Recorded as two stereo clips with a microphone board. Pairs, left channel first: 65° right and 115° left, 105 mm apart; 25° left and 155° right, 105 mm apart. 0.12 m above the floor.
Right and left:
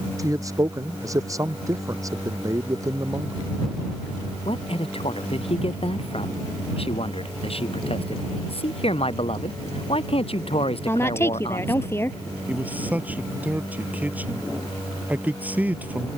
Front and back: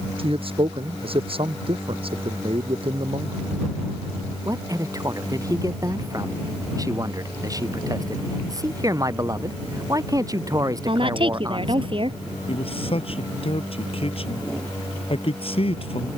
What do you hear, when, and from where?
0.2 s a man speaking: 170° left
4.5 s a man speaking: 100° right
10.9 s a woman speaking: 130° right
12.5 s a man speaking: 40° left